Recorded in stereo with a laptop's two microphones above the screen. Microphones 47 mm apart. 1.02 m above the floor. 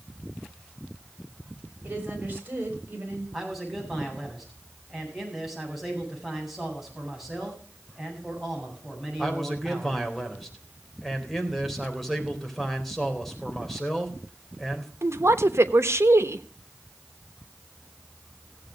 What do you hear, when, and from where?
1.8 s a woman speaking: 35° right (ahead or behind), 6 m; by 3.2 s 40° right (ahead or behind), 6 m
3.3 s a man speaking: 5° right (ahead or behind), 7.5 m
9.2 s a man speaking: 5° left (ahead or behind), 3.5 m
15.0 s a woman speaking: 75° right (ahead or behind), 1.1 m